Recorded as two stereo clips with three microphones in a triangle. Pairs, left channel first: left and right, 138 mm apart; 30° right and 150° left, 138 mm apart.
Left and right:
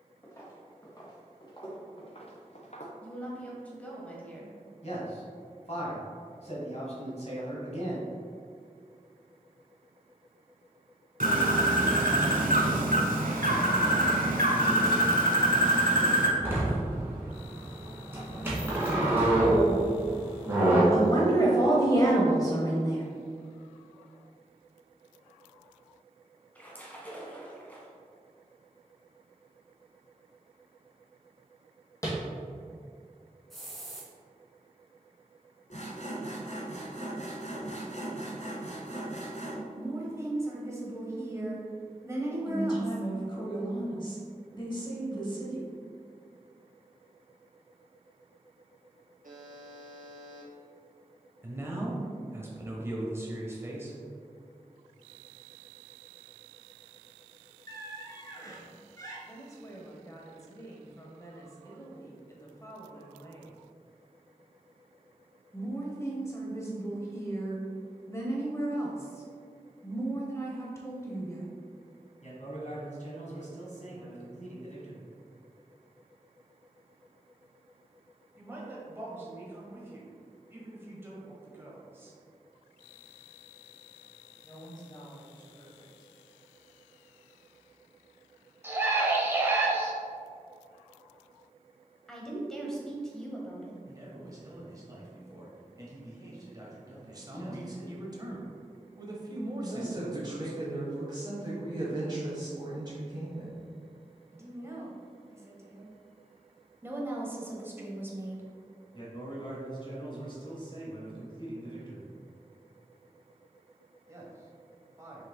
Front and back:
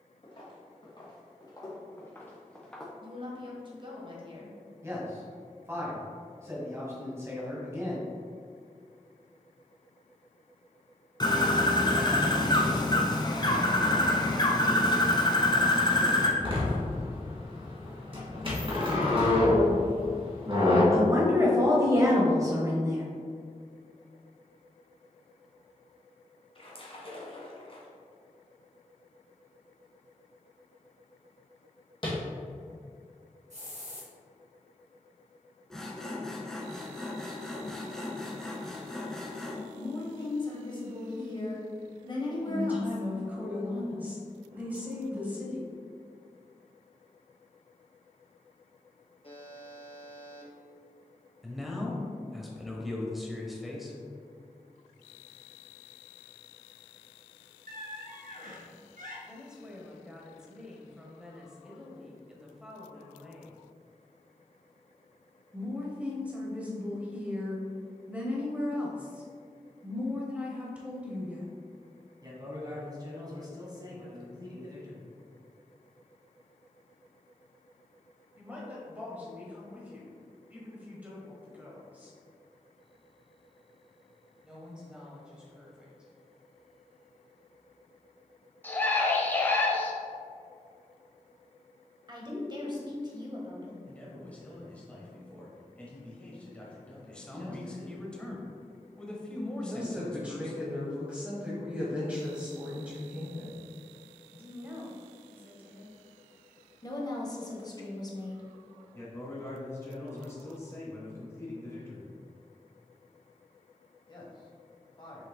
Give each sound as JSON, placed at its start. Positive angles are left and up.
{"t": 0.2, "sound": "footsteps", "azimuth_deg": 20, "distance_m": 2.0}
{"t": 3.0, "sound": "a woman speaking", "azimuth_deg": 165, "distance_m": 1.4}
{"t": 4.8, "sound": "a man speaking", "azimuth_deg": 85, "distance_m": 1.8}
{"t": 11.2, "sound": "a bird", "azimuth_deg": -90, "distance_m": 0.9}
{"t": 16.4, "sound": "a door slam", "azimuth_deg": -160, "distance_m": 1.9}
{"t": 20.9, "sound": "a woman speaking", "azimuth_deg": 115, "distance_m": 1.0}
{"t": 26.6, "sound": "a splash", "azimuth_deg": 10, "distance_m": 1.2}
{"t": 32.0, "sound": "tapping", "azimuth_deg": 20, "distance_m": 2.0}
{"t": 33.5, "sound": "a hiss", "azimuth_deg": 180, "distance_m": 1.8}
{"t": 35.7, "sound": "sawing", "azimuth_deg": 55, "distance_m": 1.2}
{"t": 39.7, "sound": "a woman speaking", "azimuth_deg": -35, "distance_m": 1.3}
{"t": 42.5, "sound": "a woman speaking", "azimuth_deg": 80, "distance_m": 1.5}
{"t": 49.2, "sound": "a buzzer", "azimuth_deg": -75, "distance_m": 1.3}
{"t": 51.4, "sound": "a man speaking", "azimuth_deg": -120, "distance_m": 1.1}
{"t": 57.7, "sound": "a squeak", "azimuth_deg": 155, "distance_m": 1.2}
{"t": 59.3, "sound": "a woman speaking", "azimuth_deg": 70, "distance_m": 1.0}
{"t": 65.5, "sound": "a woman speaking", "azimuth_deg": 90, "distance_m": 0.9}
{"t": 72.2, "sound": "a man speaking", "azimuth_deg": 95, "distance_m": 1.8}
{"t": 78.3, "sound": "a woman speaking", "azimuth_deg": -145, "distance_m": 1.6}
{"t": 84.4, "sound": "a woman speaking", "azimuth_deg": 70, "distance_m": 1.1}
{"t": 88.6, "sound": "a scream", "azimuth_deg": -65, "distance_m": 0.9}
{"t": 92.1, "sound": "a woman speaking", "azimuth_deg": 175, "distance_m": 1.2}
{"t": 93.9, "sound": "a man speaking", "azimuth_deg": -95, "distance_m": 1.4}
{"t": 97.1, "sound": "a man speaking", "azimuth_deg": -105, "distance_m": 1.1}
{"t": 99.6, "sound": "a woman speaking", "azimuth_deg": -130, "distance_m": 1.4}
{"t": 104.3, "sound": "a woman speaking", "azimuth_deg": -145, "distance_m": 1.2}
{"t": 106.8, "sound": "a woman speaking", "azimuth_deg": -35, "distance_m": 1.0}
{"t": 108.9, "sound": "a man speaking", "azimuth_deg": 40, "distance_m": 2.0}
{"t": 114.1, "sound": "a man speaking", "azimuth_deg": -40, "distance_m": 1.5}